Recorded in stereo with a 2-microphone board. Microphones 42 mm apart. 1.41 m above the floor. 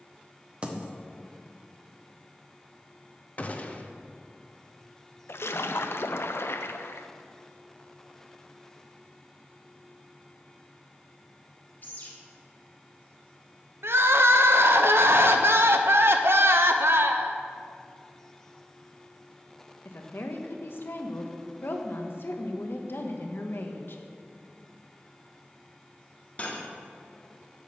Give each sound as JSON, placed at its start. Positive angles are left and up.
{"t": 0.6, "sound": "a dropped coin", "side_deg": -30, "distance_m": 1.0}
{"t": 3.4, "sound": "a gunshot", "side_deg": 35, "distance_m": 0.7}
{"t": 5.3, "sound": "a splash", "side_deg": 70, "distance_m": 0.5}
{"t": 11.8, "sound": "a bird", "side_deg": 50, "distance_m": 2.0}
{"t": 13.8, "sound": "crying", "side_deg": -70, "distance_m": 0.6}
{"t": 19.9, "sound": "a woman speaking", "side_deg": 60, "distance_m": 1.0}
{"t": 26.4, "sound": "cutlery clinking", "side_deg": 30, "distance_m": 1.4}